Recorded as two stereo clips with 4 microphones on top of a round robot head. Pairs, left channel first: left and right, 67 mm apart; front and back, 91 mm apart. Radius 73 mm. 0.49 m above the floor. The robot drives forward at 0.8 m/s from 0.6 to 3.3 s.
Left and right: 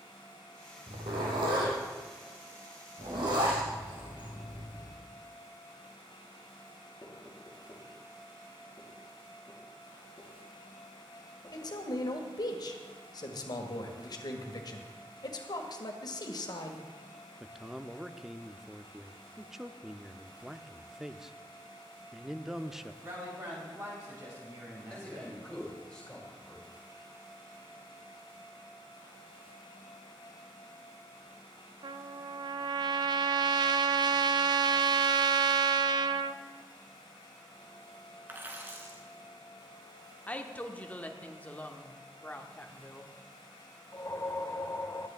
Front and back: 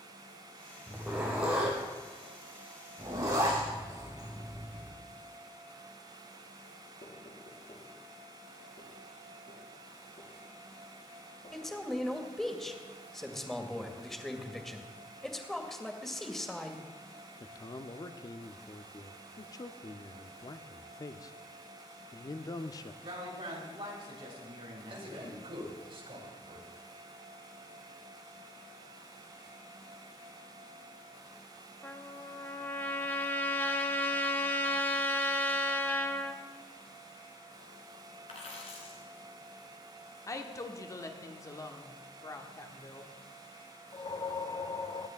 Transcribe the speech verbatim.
It's only an old beach, said the small boy with extreme conviction. It's rocks like the seaside. But Tom overcame the fourth year and choked me nearly black in the face. And in dumb shock. Brownie Brown Black suggested Miriam as a good scholar. I told you to let things alone, growled Captain Bill.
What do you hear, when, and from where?
0.9 s a zipper: 90° right, 3.5 m; by 5.0 s 120° right, 4 m
7.0 s knocking: 25° left, 6 m
11.5 s a man speaking: 90° left, 2.0 m
17.4 s a man speaking: 10° right, 0.8 m
23.0 s a woman speaking: 145° right, 3.5 m
24.9 s a man speaking: 170° left, 3.5 m
31.8 s a trumpet: 75° right, 0.5 m
38.3 s a dropped coin: 30° right, 3 m
40.3 s a woman speaking: 35° left, 1.5 m
43.9 s a whoosh: 40° left, 1.0 m